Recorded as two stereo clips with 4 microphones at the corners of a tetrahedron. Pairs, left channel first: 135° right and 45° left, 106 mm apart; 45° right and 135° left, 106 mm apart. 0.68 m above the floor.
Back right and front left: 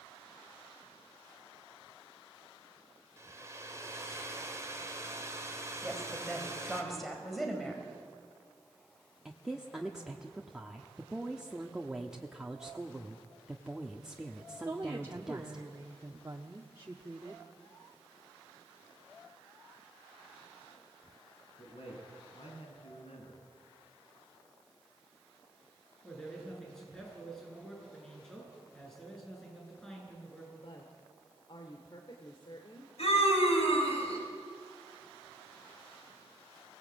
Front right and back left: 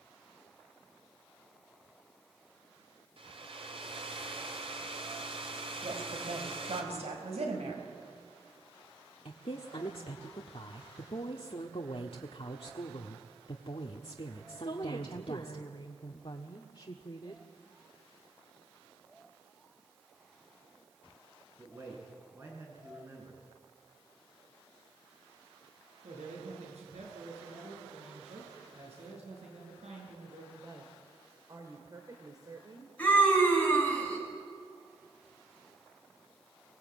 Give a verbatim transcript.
Yes, but then Darmstadt was in America. At this unexpected reply, the boy slunk away to the college schoolroom. The buoyant spirits sunk down to dust. Bunny, she pleaded. But wait, why have you remembered? Well, there is nothing superfluous in the work of music, as there is nothing unkind in the word of life. Are you perfectly certain?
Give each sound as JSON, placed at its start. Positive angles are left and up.
{"t": 3.2, "sound": "a hair dryer", "azimuth_deg": 105, "distance_m": 2.5}
{"t": 5.8, "sound": "a woman speaking", "azimuth_deg": 135, "distance_m": 4.5}
{"t": 9.2, "sound": "a woman speaking", "azimuth_deg": -40, "distance_m": 1.2}
{"t": 14.6, "sound": "a woman speaking", "azimuth_deg": -20, "distance_m": 1.4}
{"t": 21.6, "sound": "a man speaking", "azimuth_deg": -160, "distance_m": 6.5}
{"t": 26.0, "sound": "a man speaking", "azimuth_deg": 140, "distance_m": 8.0}
{"t": 30.5, "sound": "a woman speaking", "azimuth_deg": -175, "distance_m": 2.0}
{"t": 33.0, "sound": "a scream", "azimuth_deg": -120, "distance_m": 6.5}